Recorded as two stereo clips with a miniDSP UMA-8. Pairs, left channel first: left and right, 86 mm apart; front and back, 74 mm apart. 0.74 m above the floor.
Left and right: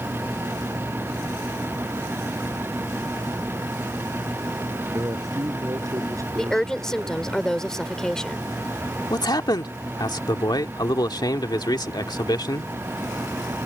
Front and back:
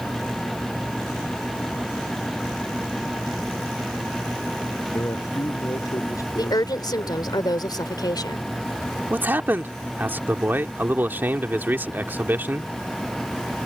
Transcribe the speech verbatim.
The urgent symptoms are those of suffocation. What's happened? Asked the boy, a little ashamed of his recent exhibition.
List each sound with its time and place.
4.9 s a man speaking: 40° right; by 7.4 s 35° right
6.4 s a woman speaking: 10° left
9.1 s a man speaking: 120° left